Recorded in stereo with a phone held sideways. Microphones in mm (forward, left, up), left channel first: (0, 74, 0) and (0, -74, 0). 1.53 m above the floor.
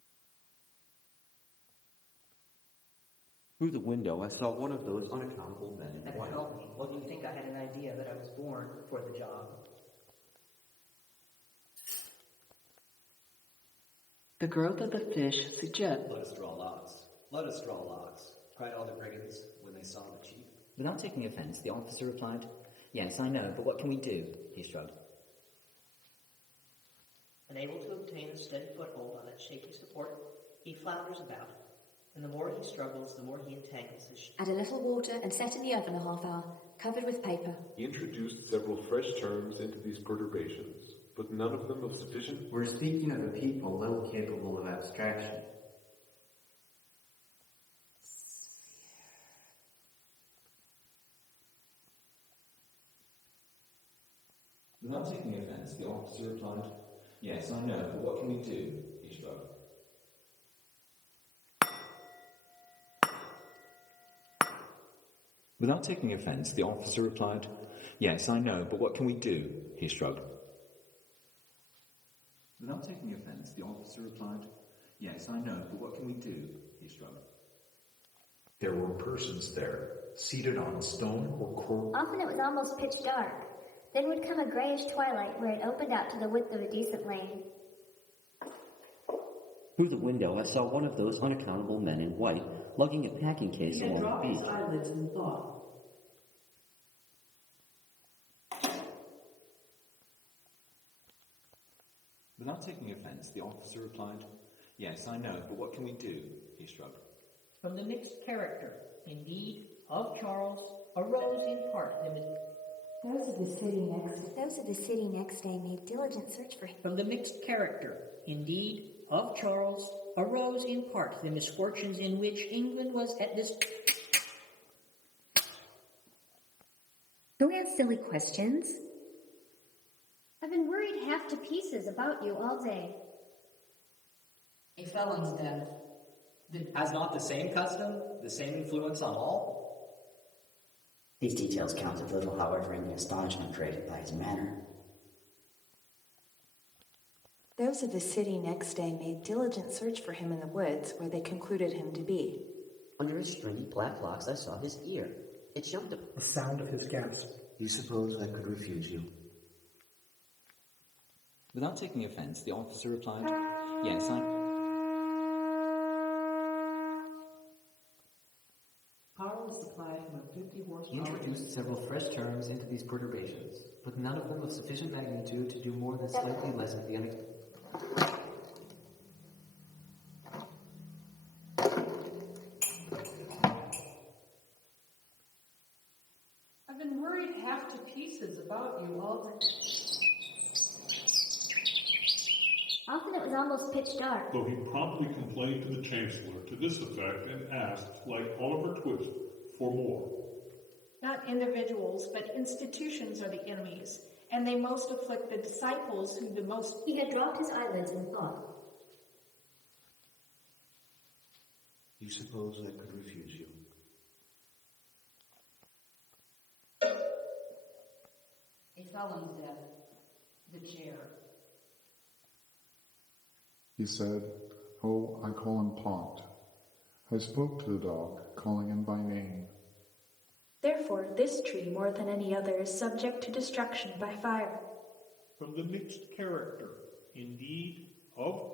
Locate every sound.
3.6 s a man speaking: 70° left (ahead or behind), 0.6 m; by 7.0 s 30° right (ahead or behind), 2.5 m
6.0 s a woman speaking: 65° left (ahead or behind), 1.8 m
11.8 s cutlery clinking: 70° left (ahead or behind), 2.5 m
14.4 s a woman speaking: 5° left (ahead or behind), 0.9 m
16.1 s a man speaking: 50° left (ahead or behind), 2.5 m
20.8 s a man speaking: 50° left (ahead or behind), 0.8 m
27.5 s a man speaking: 45° left (ahead or behind), 2.5 m
34.4 s a woman speaking: 70° left (ahead or behind), 1.1 m
37.8 s a man speaking: 45° left (ahead or behind), 1.4 m
42.5 s a man speaking: 75° left (ahead or behind), 3.5 m
48.0 s whispering: 75° left (ahead or behind), 3.5 m
54.8 s a man speaking: 50° right (ahead or behind), 5 m
61.6 s a chime: 5° right (ahead or behind), 0.5 m
65.6 s a man speaking: 50° left (ahead or behind), 0.6 m
72.6 s a man speaking: 60° left (ahead or behind), 3.5 m
78.6 s a man speaking: 70° left (ahead or behind), 1.4 m
81.9 s a woman speaking: 25° left (ahead or behind), 1.4 m
88.4 s footsteps: 65° left (ahead or behind), 3.5 m
89.8 s a man speaking: 55° right (ahead or behind), 0.7 m
93.7 s a woman speaking: 55° right (ahead or behind), 4 m
98.5 s a microwave: 45° right (ahead or behind), 1.6 m
102.4 s a man speaking: 50° left (ahead or behind), 1.0 m
107.6 s a man speaking: 80° left, 1.6 m
111.2 s a piano: 65° left (ahead or behind), 3.5 m
113.0 s a woman speaking: 30° right (ahead or behind), 2.5 m
114.4 s a woman speaking: 65° left (ahead or behind), 0.9 m
116.8 s a man speaking: 65° right (ahead or behind), 0.9 m
123.6 s tearing paper: 75° right (ahead or behind), 0.5 m
127.4 s a woman speaking: 70° right (ahead or behind), 0.6 m
130.4 s a woman speaking: 55° left (ahead or behind), 0.7 m
134.8 s a woman speaking: 85° left, 3 m
136.7 s a man speaking: 50° left (ahead or behind), 4 m
141.2 s a man speaking: 55° left (ahead or behind), 2.5 m
147.6 s a woman speaking: centre (ahead or behind), 0.9 m
153.0 s a man speaking: 25° right (ahead or behind), 0.9 m
156.2 s a man speaking: 15° right (ahead or behind), 1.5 m
157.6 s a man speaking: 25° right (ahead or behind), 1.2 m
161.5 s a man speaking: 40° left (ahead or behind), 0.6 m
163.2 s a trumpet: 10° left (ahead or behind), 1.7 m
169.2 s a woman speaking: 15° right (ahead or behind), 3 m
170.9 s a man speaking: 60° left (ahead or behind), 2 m
176.1 s a drawer: 25° left (ahead or behind), 0.6 m
182.6 s cutlery clinking: 65° left (ahead or behind), 2 m
186.7 s a woman speaking: 30° right (ahead or behind), 3.5 m
189.4 s a bird: 25° right (ahead or behind), 0.6 m
192.9 s a woman speaking: 25° left (ahead or behind), 1.0 m
194.3 s a man speaking: 50° right (ahead or behind), 2.5 m
201.0 s a woman speaking: 50° left (ahead or behind), 1.8 m
206.9 s a woman speaking: 80° right, 2.5 m
212.0 s a man speaking: 50° left (ahead or behind), 1.4 m
216.8 s a cowbell: 40° right (ahead or behind), 5 m
218.8 s a woman speaking: 75° left (ahead or behind), 3 m
223.8 s a man speaking: 30° right (ahead or behind), 0.5 m
230.6 s a woman speaking: 5° right (ahead or behind), 1.5 m
235.4 s a man speaking: 55° left (ahead or behind), 0.9 m